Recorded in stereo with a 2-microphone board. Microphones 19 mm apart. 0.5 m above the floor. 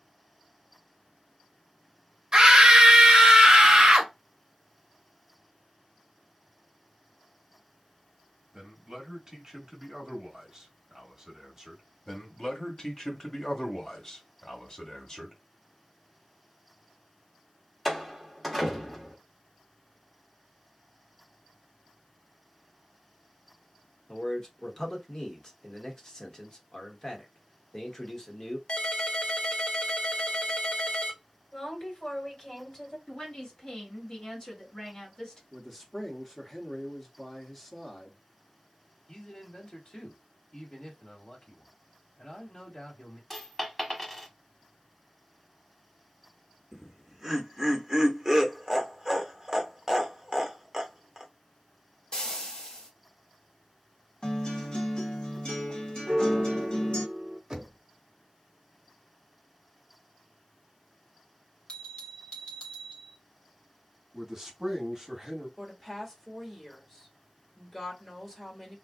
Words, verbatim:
Then let her teach him to be otherwise, Alice had answered. Then let her teach him to be otherwise, Alice had answered. The words Republic needs in the next sentence are emphatic. They introduce a new... Long before we came to the... To Wendy's pain, the answer that rang out this time. With the spring, Sir Henry was by his side. He's an inventor, too, even if an unlucky one. And I've no doubt he'll make... With the spring, Sir Henry... For the past four years, God knows how many...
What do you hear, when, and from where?
2.3 s a scream: 40° right (ahead or behind), 0.8 m
8.5 s a man speaking: 25° right (ahead or behind), 1.2 m
12.1 s a man speaking: 30° left (ahead or behind), 1.1 m
17.9 s a door slam: 5° left (ahead or behind), 1.0 m
24.1 s a man speaking: 30° left (ahead or behind), 1.1 m
28.7 s a ringtone: 55° left (ahead or behind), 0.7 m
31.5 s a woman speaking: 30° left (ahead or behind), 2.0 m
33.1 s a woman speaking: 40° left (ahead or behind), 1.9 m
35.5 s a man speaking: 15° left (ahead or behind), 0.7 m
39.1 s a man speaking: 30° left (ahead or behind), 1.7 m
43.3 s a dropped coin: 10° left (ahead or behind), 1.0 m
46.7 s laughter: 15° right (ahead or behind), 1.0 m
52.1 s frying: 40° left (ahead or behind), 1.5 m
54.2 s a guitar: 45° left (ahead or behind), 1.2 m
56.1 s a piano: 45° right (ahead or behind), 0.6 m
57.5 s knocking: 35° right (ahead or behind), 0.7 m
61.7 s a bell: 45° left (ahead or behind), 1.3 m
64.1 s a man speaking: 25° right (ahead or behind), 1.4 m
65.6 s a woman speaking: 15° left (ahead or behind), 1.6 m